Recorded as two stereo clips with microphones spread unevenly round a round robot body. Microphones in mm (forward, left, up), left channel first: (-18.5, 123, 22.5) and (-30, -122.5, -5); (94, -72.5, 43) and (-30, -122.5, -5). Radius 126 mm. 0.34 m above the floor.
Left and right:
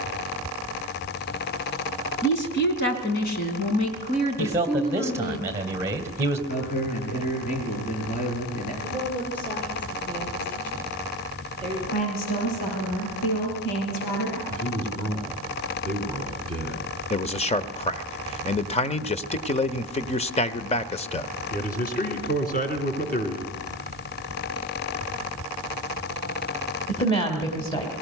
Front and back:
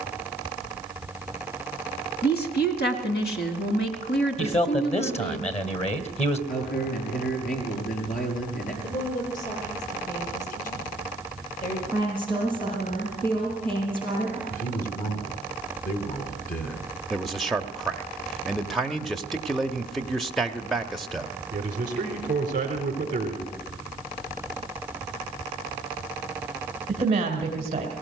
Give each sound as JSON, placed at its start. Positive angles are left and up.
{"t": 2.2, "sound": "a woman speaking", "azimuth_deg": 40, "distance_m": 3.0}
{"t": 4.4, "sound": "a man speaking", "azimuth_deg": -20, "distance_m": 2.0}
{"t": 6.5, "sound": "a man speaking", "azimuth_deg": 25, "distance_m": 6.0}
{"t": 8.8, "sound": "a woman speaking", "azimuth_deg": 0, "distance_m": 9.5}
{"t": 11.9, "sound": "a woman speaking", "azimuth_deg": 80, "distance_m": 7.5}
{"t": 14.5, "sound": "a man speaking", "azimuth_deg": 0, "distance_m": 3.5}
{"t": 17.1, "sound": "a man speaking", "azimuth_deg": 145, "distance_m": 0.9}
{"t": 21.5, "sound": "a man speaking", "azimuth_deg": 145, "distance_m": 4.0}
{"t": 26.9, "sound": "a woman speaking", "azimuth_deg": 160, "distance_m": 2.5}